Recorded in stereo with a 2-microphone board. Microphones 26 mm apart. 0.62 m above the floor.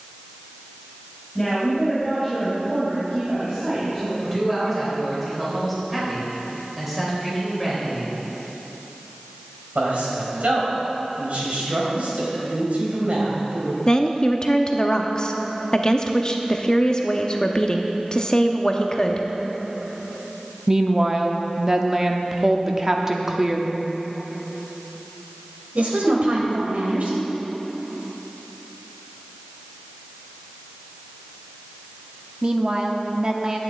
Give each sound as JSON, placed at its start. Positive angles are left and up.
{"t": 1.4, "sound": "a woman speaking", "side_deg": 20, "distance_m": 3.5}
{"t": 4.2, "sound": "a man speaking", "side_deg": -5, "distance_m": 3.5}
{"t": 9.8, "sound": "a man speaking", "side_deg": -65, "distance_m": 3.0}
{"t": 13.9, "sound": "a woman speaking", "side_deg": 30, "distance_m": 0.6}
{"t": 20.7, "sound": "a woman speaking", "side_deg": -15, "distance_m": 0.9}
{"t": 25.8, "sound": "a woman speaking", "side_deg": -70, "distance_m": 2.5}
{"t": 32.4, "sound": "a woman speaking", "side_deg": -30, "distance_m": 1.0}